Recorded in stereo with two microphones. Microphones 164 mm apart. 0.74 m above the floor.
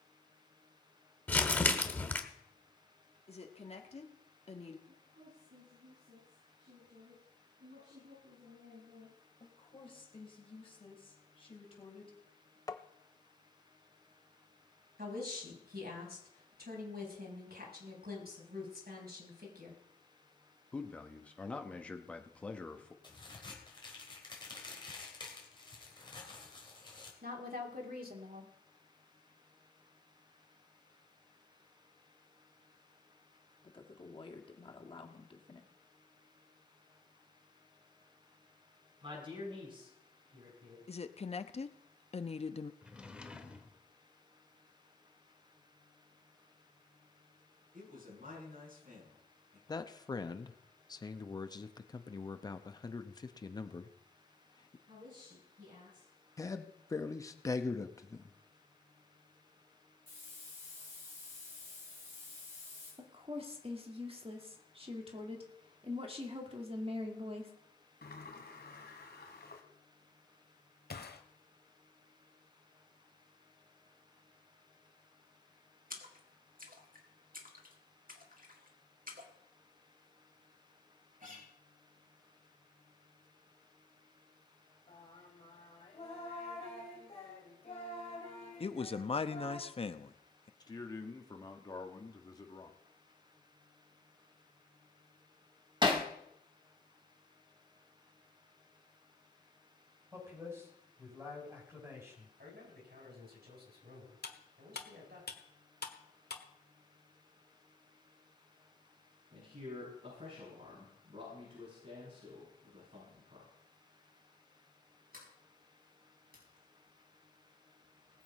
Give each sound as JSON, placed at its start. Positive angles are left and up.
{"t": 1.3, "sound": "crumpling", "side_deg": 10, "distance_m": 1.4}
{"t": 3.3, "sound": "a woman speaking", "side_deg": 40, "distance_m": 1.8}
{"t": 4.9, "sound": "a woman speaking", "side_deg": -85, "distance_m": 8.0}
{"t": 9.4, "sound": "a woman speaking", "side_deg": 35, "distance_m": 3.5}
{"t": 12.7, "sound": "tapping", "side_deg": 20, "distance_m": 0.8}
{"t": 15.0, "sound": "a woman speaking", "side_deg": -70, "distance_m": 4.5}
{"t": 20.7, "sound": "a man speaking", "side_deg": 10, "distance_m": 1.2}
{"t": 23.0, "sound": "a crack", "side_deg": 30, "distance_m": 3.0}
{"t": 27.2, "sound": "a woman speaking", "side_deg": -65, "distance_m": 2.5}
{"t": 33.6, "sound": "a woman speaking", "side_deg": 30, "distance_m": 1.7}
{"t": 39.0, "sound": "a man speaking", "side_deg": -30, "distance_m": 6.5}
{"t": 40.9, "sound": "a woman speaking", "side_deg": 40, "distance_m": 0.6}
{"t": 42.8, "sound": "a drawer", "side_deg": -5, "distance_m": 1.1}
{"t": 47.7, "sound": "a man speaking", "side_deg": -60, "distance_m": 6.5}
{"t": 49.7, "sound": "a man speaking", "side_deg": 25, "distance_m": 0.7}
{"t": 54.9, "sound": "a woman speaking", "side_deg": -55, "distance_m": 6.5}
{"t": 56.4, "sound": "a man speaking", "side_deg": 20, "distance_m": 0.9}
{"t": 60.1, "sound": "a hiss", "side_deg": -60, "distance_m": 9.5}
{"t": 63.0, "sound": "a woman speaking", "side_deg": -35, "distance_m": 1.9}
{"t": 68.0, "sound": "a sliding door", "side_deg": 75, "distance_m": 1.5}
{"t": 70.9, "sound": "a gunshot", "side_deg": 75, "distance_m": 1.2}
{"t": 75.9, "sound": "a splash", "side_deg": -60, "distance_m": 1.9}
{"t": 81.2, "sound": "a guitar", "side_deg": -55, "distance_m": 4.5}
{"t": 84.9, "sound": "singing", "side_deg": 40, "distance_m": 3.0}
{"t": 88.6, "sound": "a man speaking", "side_deg": 35, "distance_m": 0.7}
{"t": 90.6, "sound": "a man speaking", "side_deg": 25, "distance_m": 1.5}
{"t": 95.8, "sound": "hammering", "side_deg": -30, "distance_m": 1.5}
{"t": 100.1, "sound": "a man speaking", "side_deg": -15, "distance_m": 6.0}
{"t": 102.4, "sound": "a man speaking", "side_deg": -80, "distance_m": 6.5}
{"t": 104.2, "sound": "cutlery clinking", "side_deg": 85, "distance_m": 1.3}
{"t": 109.3, "sound": "a man speaking", "side_deg": -45, "distance_m": 7.0}
{"t": 115.1, "sound": "a sliding door", "side_deg": -65, "distance_m": 5.5}